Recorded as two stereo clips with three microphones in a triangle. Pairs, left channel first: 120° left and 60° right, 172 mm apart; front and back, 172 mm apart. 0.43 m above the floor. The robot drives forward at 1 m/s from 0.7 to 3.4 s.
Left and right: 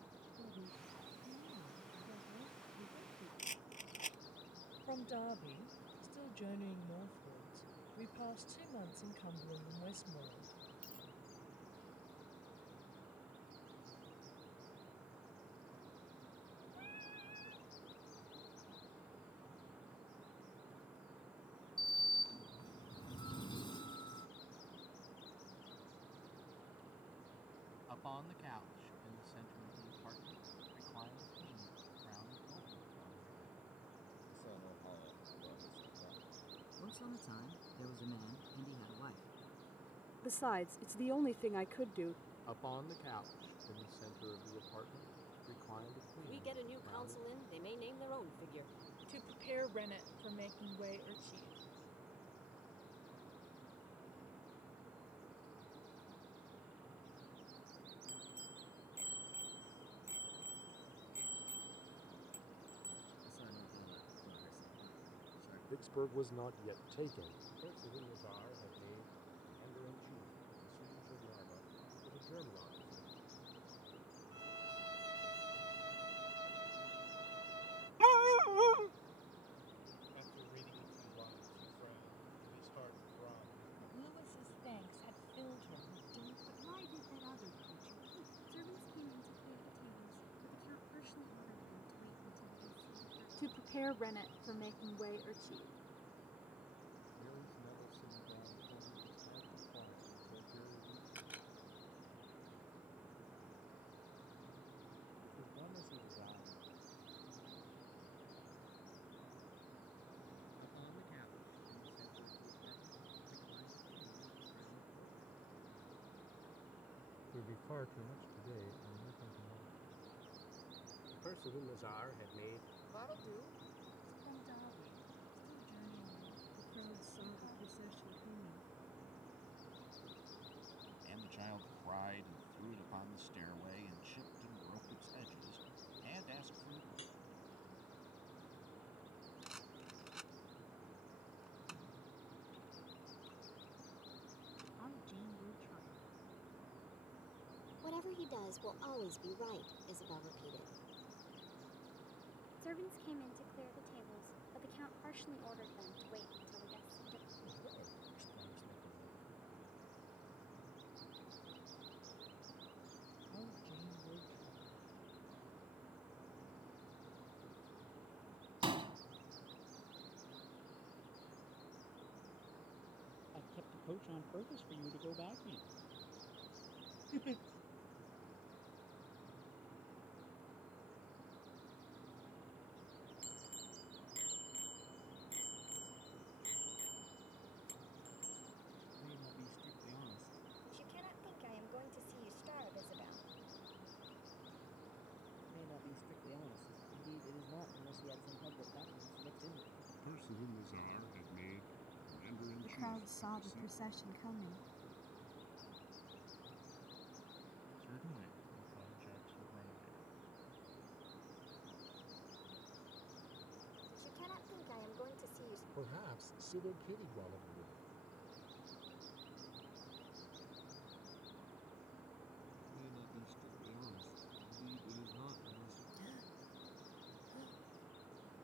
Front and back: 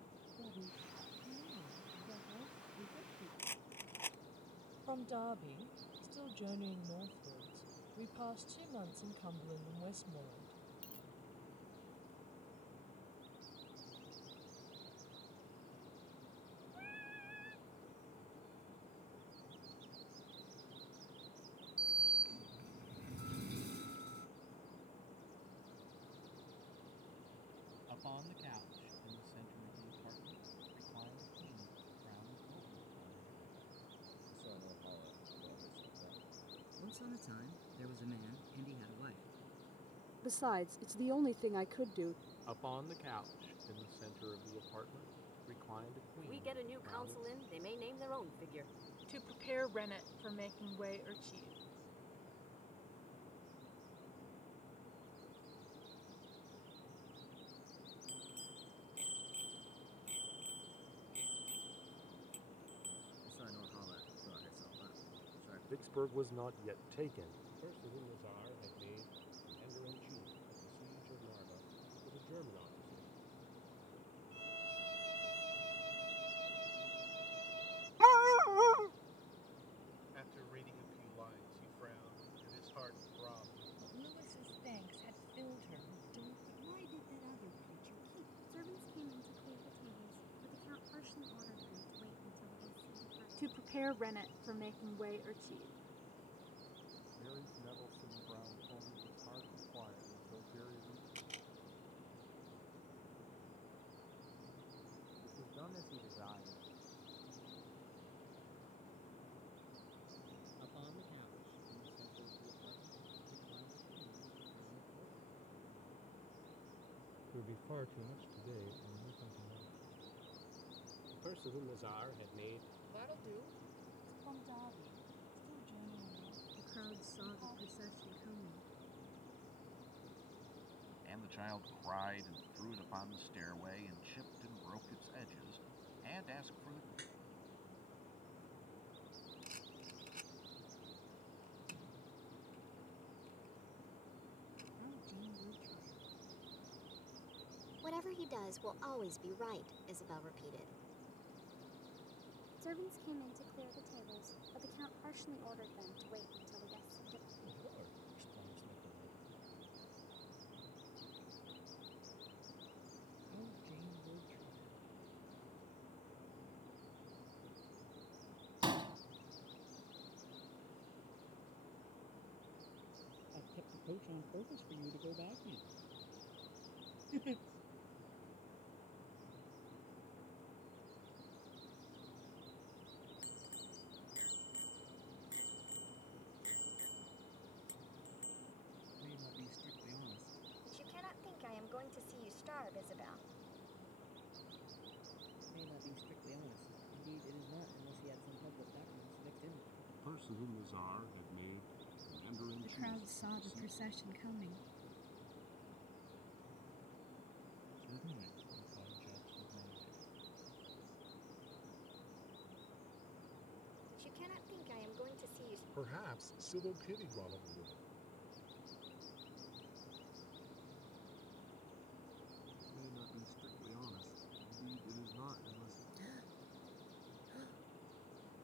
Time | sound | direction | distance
0.4 | a woman speaking | 85° right | ?
3.4 | a rattle | 75° left | ?
4.9 | a woman speaking | 135° left | ?
10.8 | a dropped coin | 85° left | ?
16.7 | singing | 95° right | ?
21.8 | a sliding door | straight behind | ?
27.9 | a man speaking | 150° right | ?
34.3 | a man speaking | 165° left | ?
36.8 | a man speaking | 175° right | ?
40.2 | a woman speaking | straight behind | ?
42.5 | a man speaking | 115° left | ?
46.2 | a woman speaking | 105° left | ?
49.1 | a woman speaking | 85° right | ?
58.1 | a bicycle bell | 135° right | ?
63.2 | a man speaking | 100° left | ?
65.7 | a man speaking | 115° left | ?
67.5 | a man speaking | 175° left | ?
74.3 | a violin | 125° right | ?
78.0 | a dog barking | 110° right | ?
80.1 | a man speaking | 95° left | ?
83.8 | a woman speaking | 165° left | ?
86.5 | a woman speaking | 145° right | ?
88.5 | a woman speaking | 105° left | ?
93.4 | a woman speaking | 135° left | ?
97.2 | a man speaking | 105° left | ?
101.2 | a camera shutter | 140° right | ?
105.2 | a man speaking | 95° right | ?
110.6 | a man speaking | 130° left | ?
117.3 | a man speaking | 175° right | ?
121.1 | a man speaking | 175° left | ?
122.9 | a woman speaking | 175° right | ?
124.2 | a woman speaking | 125° left | ?
126.6 | a woman speaking | 105° right | ?
131.1 | a man speaking | 100° right | ?
136.9 | dripping | 175° left | ?
139.4 | a rattle | 145° right | ?
144.8 | a woman speaking | 155° right | ?
147.8 | a woman speaking | 90° left | ?
152.6 | a woman speaking | 175° right | ?
157.4 | a man speaking | 150° left | ?
163.3 | a woman speaking | straight behind | ?
168.6 | a door slam | 120° right | ?
173.3 | a man speaking | 155° right | ?
177.1 | a giggle | 150° left | ?
183.2 | a bicycle bell | 115° right | ?
188.9 | a man speaking | 160° left | ?
190.7 | a woman speaking | 95° right | ?
195.4 | a man speaking | 165° right | ?
199.9 | a man speaking | 125° left | ?
202.6 | a woman speaking | 170° right | ?
207.8 | a man speaking | 145° right | ?
213.9 | a woman speaking | 175° right | ?
215.7 | a man speaking | 95° right | ?
222.6 | a man speaking | 110° right | ?
225.9 | a gasp | 160° left | ?